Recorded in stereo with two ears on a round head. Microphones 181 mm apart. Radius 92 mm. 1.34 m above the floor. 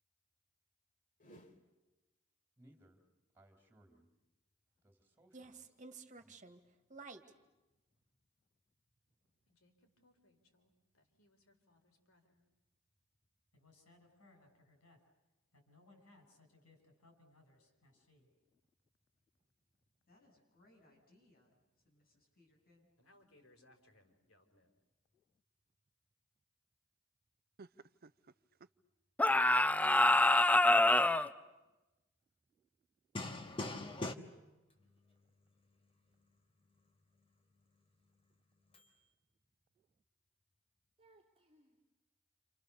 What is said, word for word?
Neither, I assure you, does a social... Yes, instruction. Light. Jacob told Rachel that he was her father's brother. It was said of her after her death that no one had such a gift of helping others as she. That is a great idea, said Missus Peterkin. An alligator is after him, young man.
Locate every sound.
1.2 s a whoosh: 40° left (ahead or behind), 2 m
2.6 s a man speaking: 15° right (ahead or behind), 3 m
5.3 s a woman speaking: 40° right (ahead or behind), 1.9 m
9.5 s a woman speaking: 75° left (ahead or behind), 4 m
13.5 s a man speaking: 80° left, 6.5 m
20.1 s a woman speaking: 50° left (ahead or behind), 9.5 m
23.0 s a man speaking: 75° left (ahead or behind), 4.5 m
27.6 s laughter: 50° right (ahead or behind), 0.6 m
29.2 s a scream: 5° left (ahead or behind), 0.6 m
33.1 s hammering: 25° left (ahead or behind), 1.3 m
34.5 s a microwave: 30° left (ahead or behind), 4 m
41.0 s a child speaking: 30° right (ahead or behind), 3 m